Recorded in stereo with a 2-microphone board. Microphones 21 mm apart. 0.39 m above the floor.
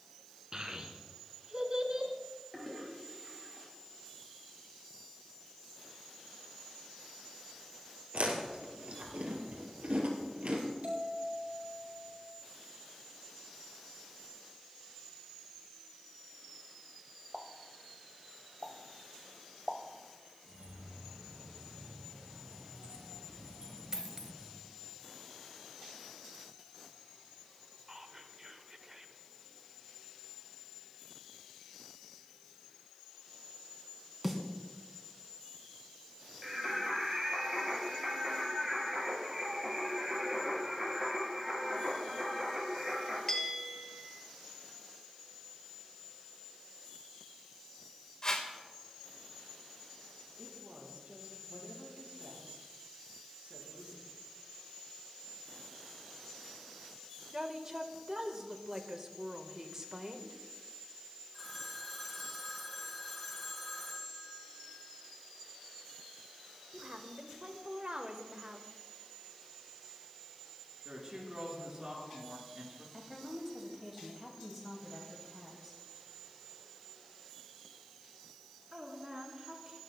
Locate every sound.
0.5 s a child speaking: 35° right (ahead or behind), 2.5 m
2.5 s a toilet flushing: centre (ahead or behind), 6 m
8.1 s chewing: 75° right (ahead or behind), 3.5 m
10.8 s a bell: 60° right (ahead or behind), 6 m
17.3 s a pop: 40° left (ahead or behind), 1.5 m
20.4 s keys jangling: 70° right (ahead or behind), 5.5 m
23.9 s a dropped coin: 30° right (ahead or behind), 0.9 m
27.9 s whispering: 20° right (ahead or behind), 1.3 m
34.2 s a snare drum: 5° right (ahead or behind), 2.5 m
36.4 s singing: 20° right (ahead or behind), 5 m
43.3 s a bell: 20° left (ahead or behind), 3 m
48.2 s a whoosh: 35° left (ahead or behind), 1.8 m
50.4 s a woman speaking: 75° right (ahead or behind), 6.5 m
57.3 s a woman speaking: 25° right (ahead or behind), 1.6 m
61.3 s a phone ringing: 10° left (ahead or behind), 3.5 m
66.7 s a woman speaking: 40° right (ahead or behind), 1.2 m
70.8 s a woman speaking: 30° right (ahead or behind), 5 m
72.9 s a woman speaking: 10° right (ahead or behind), 2.5 m
78.7 s a woman speaking: 30° right (ahead or behind), 4 m